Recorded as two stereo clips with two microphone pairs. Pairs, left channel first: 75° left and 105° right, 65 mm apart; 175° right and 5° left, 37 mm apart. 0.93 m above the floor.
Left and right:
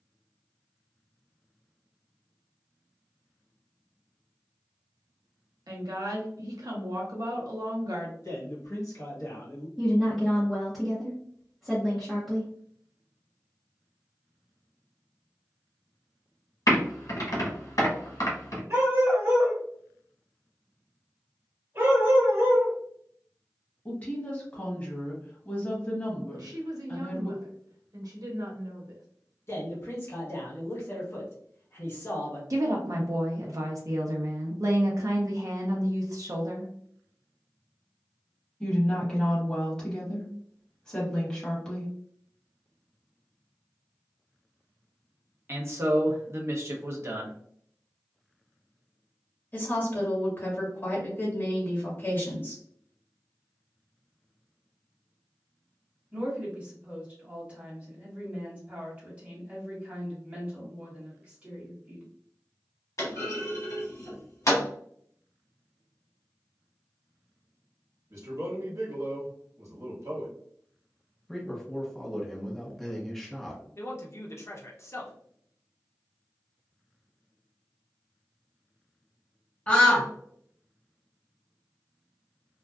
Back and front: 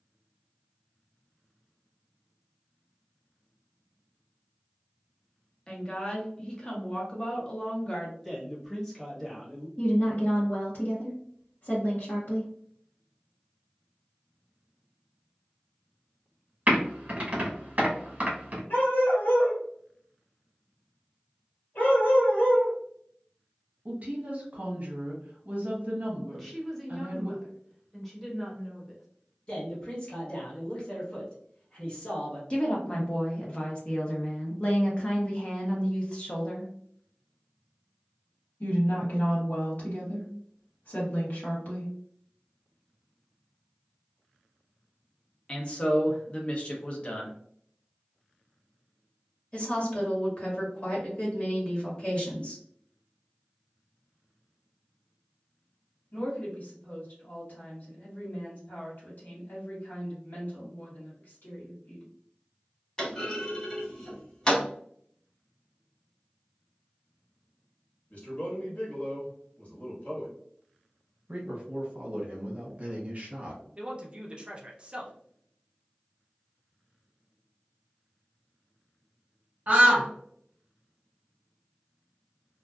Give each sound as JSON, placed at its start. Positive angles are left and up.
{"t": 5.7, "sound": "a woman speaking", "azimuth_deg": -115, "distance_m": 0.7}
{"t": 8.2, "sound": "a man speaking", "azimuth_deg": 105, "distance_m": 1.1}
{"t": 9.8, "sound": "a woman speaking", "azimuth_deg": 165, "distance_m": 0.8}
{"t": 16.7, "sound": "typing on a keyboard", "azimuth_deg": 50, "distance_m": 1.1}
{"t": 18.7, "sound": "a dog barking", "azimuth_deg": -150, "distance_m": 1.3}
{"t": 23.9, "sound": "a woman speaking", "azimuth_deg": 20, "distance_m": 0.8}
{"t": 26.3, "sound": "a woman speaking", "azimuth_deg": -95, "distance_m": 0.9}
{"t": 29.5, "sound": "a man speaking", "azimuth_deg": 125, "distance_m": 1.2}
{"t": 32.5, "sound": "a woman speaking", "azimuth_deg": -130, "distance_m": 0.5}
{"t": 38.6, "sound": "a woman speaking", "azimuth_deg": 155, "distance_m": 1.3}
{"t": 45.5, "sound": "a man speaking", "azimuth_deg": -140, "distance_m": 0.6}
{"t": 49.5, "sound": "a woman speaking", "azimuth_deg": 130, "distance_m": 1.4}
{"t": 56.1, "sound": "a woman speaking", "azimuth_deg": -170, "distance_m": 1.4}
{"t": 63.0, "sound": "a clunk", "azimuth_deg": 110, "distance_m": 1.3}
{"t": 68.1, "sound": "a man speaking", "azimuth_deg": -140, "distance_m": 1.2}
{"t": 71.3, "sound": "a man speaking", "azimuth_deg": -5, "distance_m": 0.9}
{"t": 73.8, "sound": "a man speaking", "azimuth_deg": 60, "distance_m": 0.7}
{"t": 79.7, "sound": "a scream", "azimuth_deg": 15, "distance_m": 0.9}